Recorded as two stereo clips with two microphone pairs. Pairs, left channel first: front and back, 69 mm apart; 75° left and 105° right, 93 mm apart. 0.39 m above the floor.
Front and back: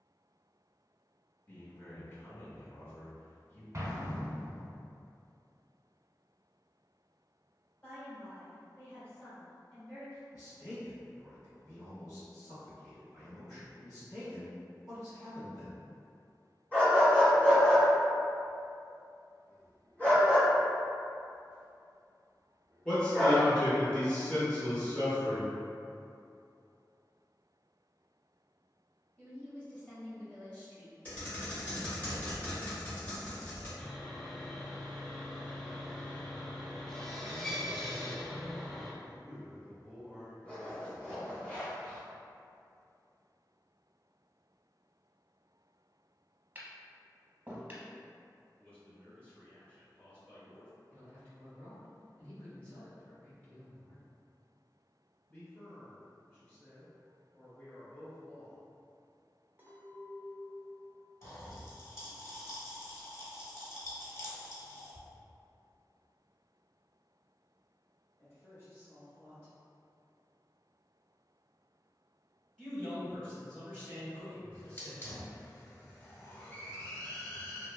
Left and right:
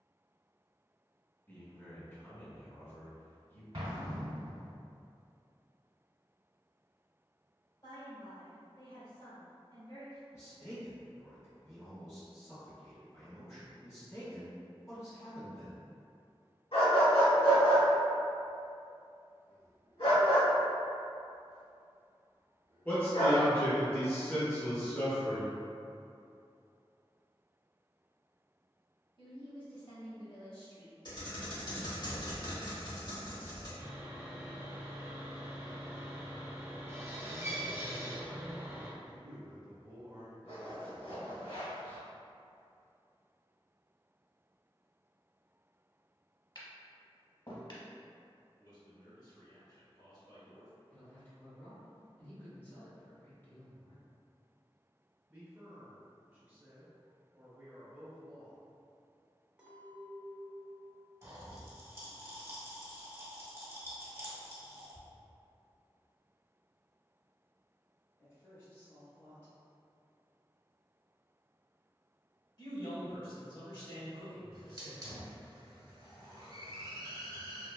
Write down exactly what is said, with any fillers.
Being very kindly, however, you By and by, they had a son, and very Mistaken, practically almost suffocated by emotion. Mistaken? What has happened then? What's the object of this senseless suffering? When he was descending the village street, Either the bull or was the nervous reaction caused by your. You'll have to rub Robbie, and he could result for a great deal more. Be firm, she said, or we are both lost. At first, Saul thought, Few young persons understand cooking, said Paul.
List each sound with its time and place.
1.5 s a man speaking: 35° left, 1.0 m
3.7 s an explosion: 135° right, 0.7 m
7.8 s a woman speaking: 60° left, 1.7 m
10.3 s a man speaking: 30° left, 1.8 m
16.7 s a dog barking: 70° left, 1.4 m
22.9 s a man speaking: 65° left, 0.8 m
29.2 s a woman speaking: 75° left, 1.8 m
31.1 s typing on a keyboard: 70° left, 1.7 m
33.8 s sawing: 80° right, 0.5 m
39.0 s a man speaking: 110° right, 1.0 m
40.4 s a zipper: 75° left, 1.3 m
46.5 s tapping: 115° left, 0.7 m
48.6 s a man speaking: 65° left, 1.5 m
50.9 s a man speaking: 45° left, 1.5 m
55.3 s a man speaking: 55° right, 0.9 m
59.6 s a clink: 170° right, 0.8 m
61.2 s a pop: 45° right, 1.2 m
68.2 s a woman speaking: 35° left, 1.6 m
72.6 s a man speaking: 80° left, 1.8 m
74.5 s a hiss: 60° right, 1.0 m